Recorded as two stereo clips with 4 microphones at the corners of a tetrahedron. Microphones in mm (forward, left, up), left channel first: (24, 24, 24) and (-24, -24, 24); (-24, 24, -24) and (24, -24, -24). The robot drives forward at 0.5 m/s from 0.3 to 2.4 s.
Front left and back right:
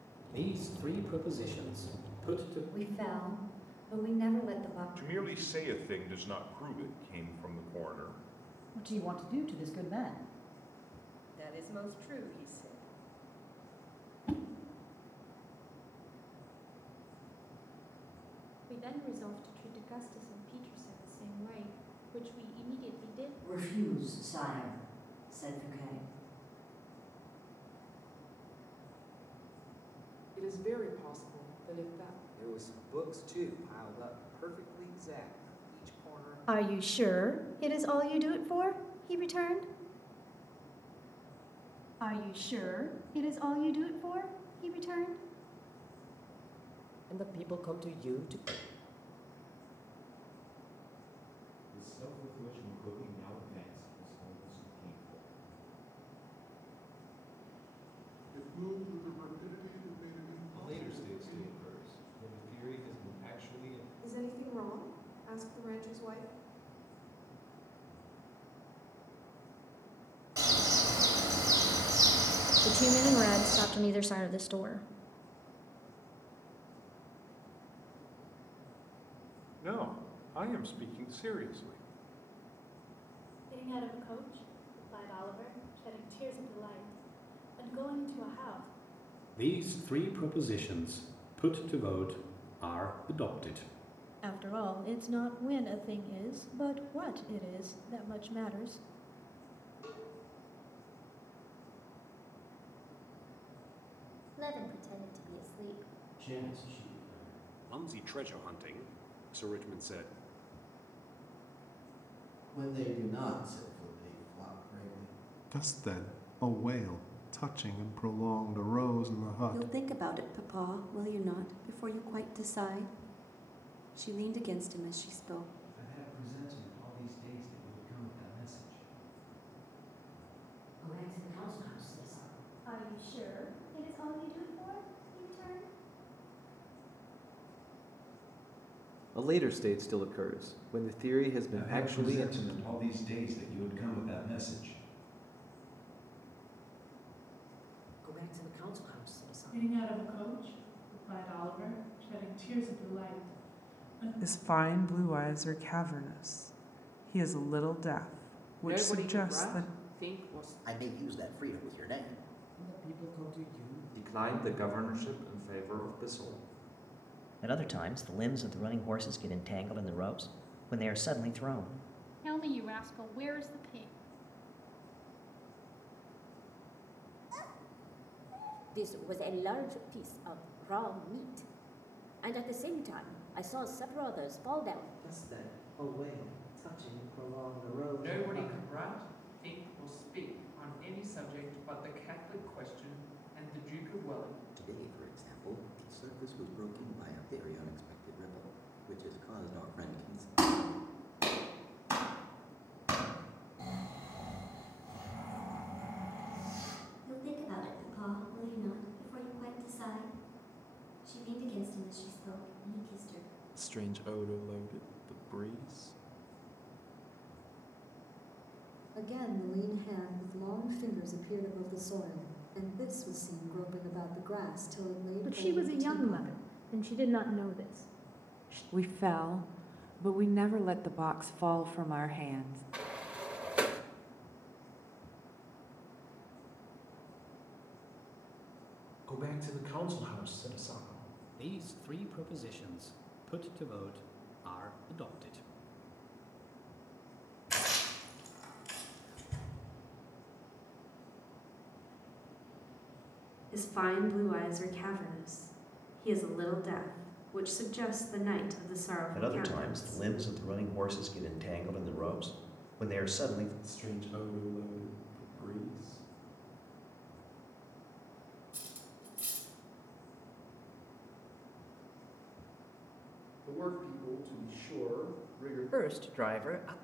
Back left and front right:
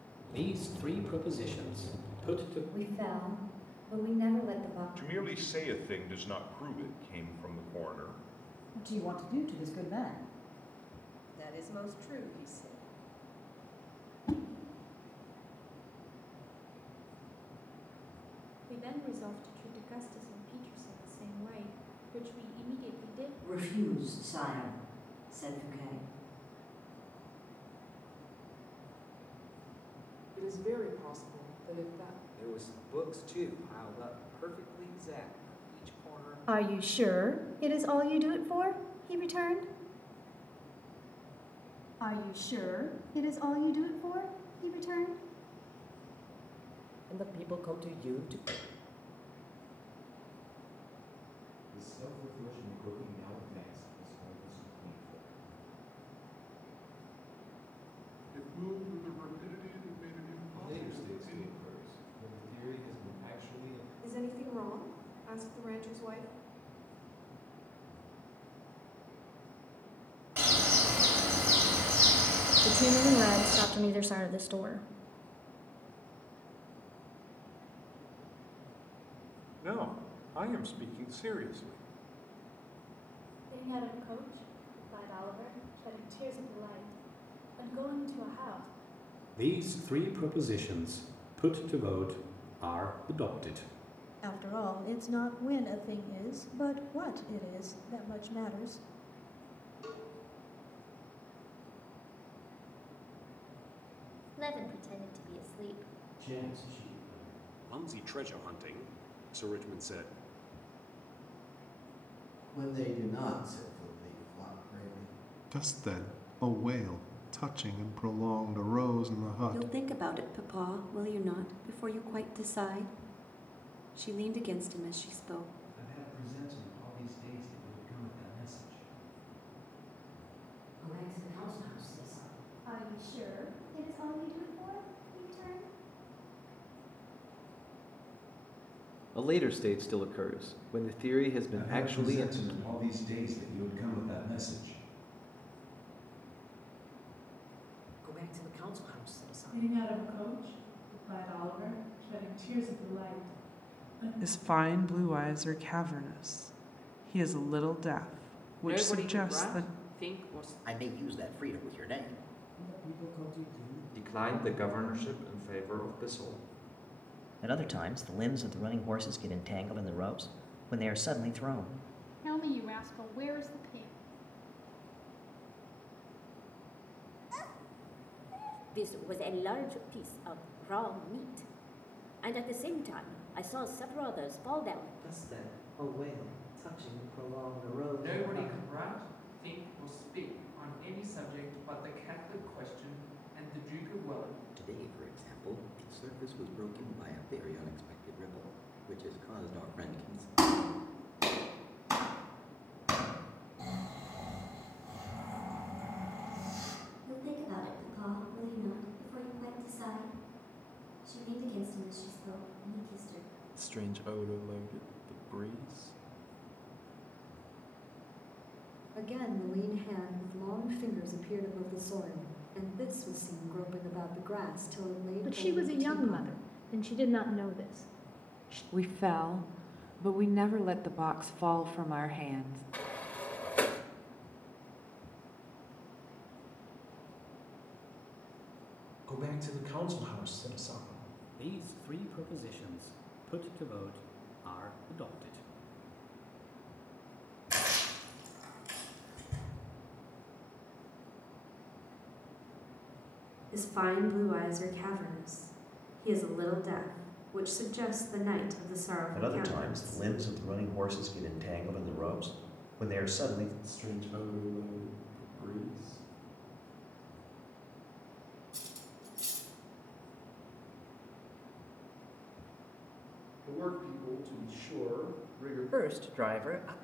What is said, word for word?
These three prepositions put to we fell, but we never let the buck. To merely say a thing does not prove it came from the coroner. What do you want to do to this good man? That is most true, he said. We then resolved to treat Augustus and Peterson the same way, which we immediately did. Refused, sire, said Fouquet. It is very possible that if that... There was books, too, piled up perfectly exact on each corner. Are you sure it is all you do it for? He returned. Are you sure it is all you do it for? He returned. And the people come to you to... The self-reflection Brooklyn now advanced was almost painful. It moved with a rapidity that made it impossible. Later stage still occurs, when the theory has been actually... Is anything wrong? Asked the rancher's wife. The two men in red stopped on either side of this door. No, I am speaking seriously. Getting out of a coach, replied Oliver, shedding tears of delight, and going into a house. These three propositions, put to vote, are adopted. After all, it's not when a thing is, but what it is that much matters. Levin pretended to be asleep. Chance she clumsy treasure hunting, Sir Richmond said. When they do not, said Philip, flock gravely. Just then, a wail, touching and prolonged, arose in the hut. You'll think about it, Papa, will you not, before you quite decide? She leaned against him as she spoke. I have presented all these days that you would come with that message. Going to the council house this hour. Are you sure it is all you do it for? He returned. A later state still occurs, when the theory has been I actually presented all these days that you would come with that message. Go back to the council house, citizen. Getting out of a coach, replied Oliver, shedding tears of delight. His fine blue eyes are cavernous. He is a little deaf, which Nobody suggests that think was I may use that freedom with your name. Declined the governorship in favor of Bissell. At other times, the limbs of the running horses get entangled in the ropes when they are suddenly thrown. Tell me, you rascal, where is the pig? This was a large piece of raw meat, and at the same time, I saw several others fall down. Just then, a wail, touching and prolonged, arose. Nobody could write, think, or speak on any subject but the Catholic question and the Duke of Wellington. Today, for example, the surface was broken by a very unexpected ripple, which has caused our friend concern. You'll think about it, Papa, will you not, before you quite decide? She leaned against him as she spoke, and he kissed her. A strange odor loaded the breeze. Again, the lean hand with long fingers appeared above the soil, and this was seen groping about the grass till it laid. But she was a young mother, and she did not know this. We fell, but we never let the box fall from our hands. Go back to the council house, citizen. These three propositions, put to vote, are adopted. His fine blue eyes are cavernous. He is a little deaf, which suggests the night of the sorrowful countenance. At other times, the limbs of the running horses get entangled in the ropes when they are suddenly strange odor loaded the breeze. The work people, to be sure, rigor. First, driver,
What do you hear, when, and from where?
0.3 s a man speaking: 125° right, 1.2 m; by 2.6 s 155° right, 1.8 m
2.7 s a woman speaking: 45° right, 3 m
5.0 s a man speaking: 170° right, 1.2 m
8.8 s a man speaking: 155° left, 1.0 m
11.4 s a woman speaking: 175° left, 1.6 m
14.3 s a whoosh: 160° left, 1.3 m
18.7 s a woman speaking: 75° right, 1.2 m
23.4 s a woman speaking: 90° right, 5.5 m
30.4 s a woman speaking: 60° right, 2.5 m
32.4 s a man speaking: 150° right, 1.9 m
36.5 s a woman speaking: 35° right, 0.8 m
42.0 s a woman speaking: 155° left, 1.2 m
47.1 s a man speaking: 60° right, 0.8 m
48.5 s a piano: 175° right, 3 m
51.7 s a man speaking: 25° right, 5.5 m
58.3 s a man speaking: 115° right, 2.5 m
60.5 s a man speaking: 35° right, 3.5 m
64.0 s a woman speaking: 100° right, 2.5 m
70.4 s a bird: 100° right, 1.9 m
72.7 s a woman speaking: 30° right, 0.6 m
79.6 s a man speaking: 70° right, 1.1 m
83.5 s a woman speaking: 15° right, 2.5 m
89.4 s a man speaking: 15° right, 1.4 m
94.2 s a woman speaking: 160° left, 0.9 m
99.8 s a cowbell: 80° right, 6 m
104.4 s a woman speaking: 145° right, 1.5 m
106.2 s a man speaking: 35° right, 6 m
107.7 s a man speaking: 75° right, 0.8 m
112.5 s a man speaking: 170° left, 5.5 m
115.5 s a man speaking: 15° left, 0.7 m
119.5 s a woman speaking: 95° right, 1.0 m
125.8 s a man speaking: 170° right, 6 m
130.8 s a man speaking: 65° right, 4.5 m
132.7 s a woman speaking: 20° right, 4.5 m
139.2 s a man speaking: 160° right, 0.6 m
141.5 s a man speaking: 30° right, 6.5 m
148.0 s a man speaking: 90° right, 2.0 m
149.5 s a woman speaking: 30° right, 7 m
154.2 s a woman speaking: 25° left, 0.5 m
158.6 s a woman speaking: 145° right, 1.0 m
160.7 s a man speaking: 110° right, 1.4 m
162.6 s a man speaking: 160° left, 5.5 m
163.9 s a man speaking: 160° right, 1.9 m
167.4 s a man speaking: 5° right, 0.7 m
172.2 s a woman speaking: 140° left, 0.8 m
177.3 s a child speaking: 135° right, 1.2 m
178.7 s a woman speaking: 165° right, 1.0 m
185.0 s a man speaking: 95° right, 2 m
188.0 s a woman speaking: 60° right, 4.5 m
194.6 s a man speaking: 100° right, 1.8 m
200.4 s a clap: 80° right, 4 m
203.6 s snoring: 85° right, 4.5 m
207.1 s a woman speaking: 40° right, 7 m
213.6 s a man speaking: 40° right, 0.6 m
218.9 s a woman speaking: 110° right, 1.9 m
225.2 s a woman speaking: 150° right, 0.6 m
228.7 s a woman speaking: 95° right, 0.6 m
232.7 s a sliding door: 175° left, 0.7 m
239.1 s a man speaking: 70° right, 3 m
241.4 s a man speaking: 130° left, 1.1 m
247.5 s a splash: 45° right, 3.5 m
253.5 s a woman speaking: 30° right, 2.5 m
259.1 s a man speaking: 50° right, 1.6 m
263.6 s a man speaking: 55° right, 4 m
268.5 s cutlery clinking: 70° right, 2 m
273.5 s a man speaking: 75° right, 3.5 m
275.7 s a man speaking: 35° right, 0.7 m